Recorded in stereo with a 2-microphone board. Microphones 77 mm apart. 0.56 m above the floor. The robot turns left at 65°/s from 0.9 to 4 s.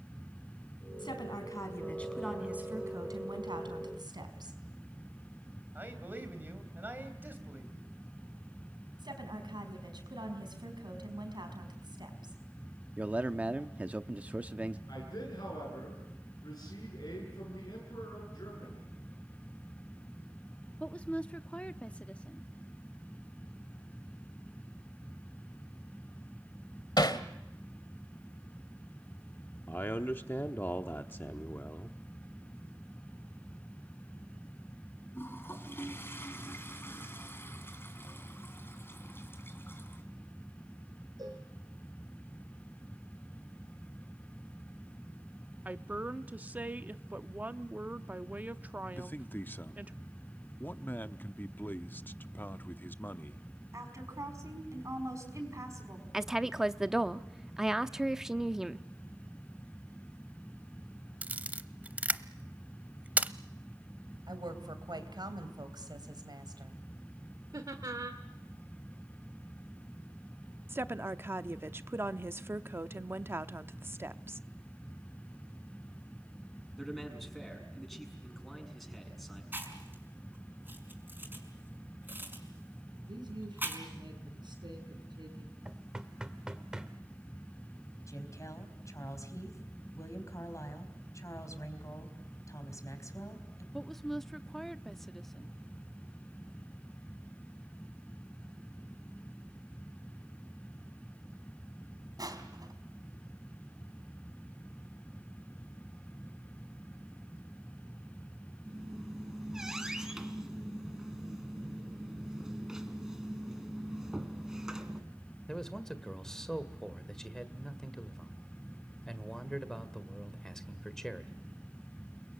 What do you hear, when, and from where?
1.0 s a woman speaking: 85° left, 4 m; by 4.6 s 110° right, 4 m
5.8 s a man speaking: 25° right (ahead or behind), 3.5 m
9.0 s a woman speaking: 70° right (ahead or behind), 5.5 m
13.0 s a man speaking: 20° right (ahead or behind), 0.7 m
14.9 s a man speaking: 50° left (ahead or behind), 9 m
20.8 s a woman speaking: 15° left (ahead or behind), 0.6 m
27.0 s hammering: 60° left (ahead or behind), 1.3 m
29.7 s a man speaking: 25° left (ahead or behind), 0.8 m
35.1 s a toilet flushing: 30° left (ahead or behind), 2.5 m
41.2 s a cowbell: 55° right (ahead or behind), 6 m
45.6 s a woman speaking: 20° right (ahead or behind), 0.6 m
48.9 s a man speaking: 25° left (ahead or behind), 0.7 m
53.7 s a woman speaking: 40° right (ahead or behind), 5 m
56.1 s a woman speaking: 5° right (ahead or behind), 0.6 m
61.2 s a camera shutter: 20° right (ahead or behind), 0.6 m
64.3 s a woman speaking: 65° right (ahead or behind), 3 m
67.5 s laughter: 50° right (ahead or behind), 1.5 m
70.7 s a woman speaking: 30° right (ahead or behind), 0.8 m
76.8 s a man speaking: 5° left (ahead or behind), 6.5 m
79.5 s chewing: 25° right (ahead or behind), 5 m
83.0 s a man speaking: 70° right (ahead or behind), 7.5 m
85.7 s knocking: 10° right (ahead or behind), 1.3 m
88.1 s a woman speaking: 45° left (ahead or behind), 4 m
93.7 s a woman speaking: 5° left (ahead or behind), 0.6 m
102.2 s crushing: 55° right (ahead or behind), 2.5 m
108.7 s a squeak: 5° right (ahead or behind), 1.8 m
115.5 s a man speaking: 5° left (ahead or behind), 1.8 m